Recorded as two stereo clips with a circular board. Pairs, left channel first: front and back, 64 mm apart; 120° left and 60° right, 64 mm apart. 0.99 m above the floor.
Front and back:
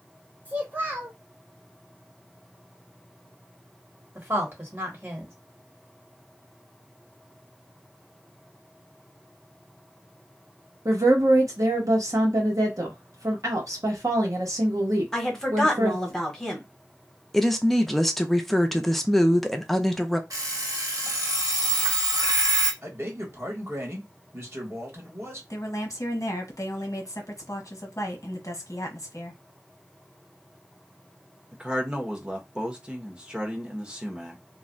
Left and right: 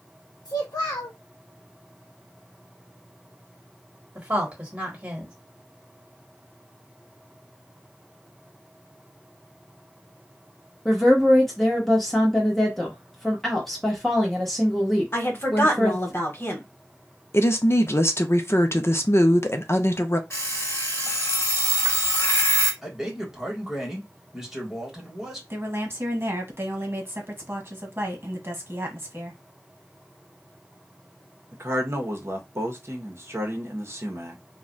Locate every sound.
0.5 s a child speaking: 120° left, 0.8 m
4.2 s a woman speaking: 125° right, 1.2 m
10.8 s a woman speaking: 155° right, 0.9 m
15.1 s a woman speaking: 80° left, 1.1 m
17.3 s a woman speaking: 85° left, 0.5 m
20.3 s an alarm clock: 165° left, 1.1 m
22.8 s a man speaking: 140° right, 1.3 m
25.5 s a woman speaking: 20° right, 1.1 m
31.5 s a man speaking: 105° right, 0.8 m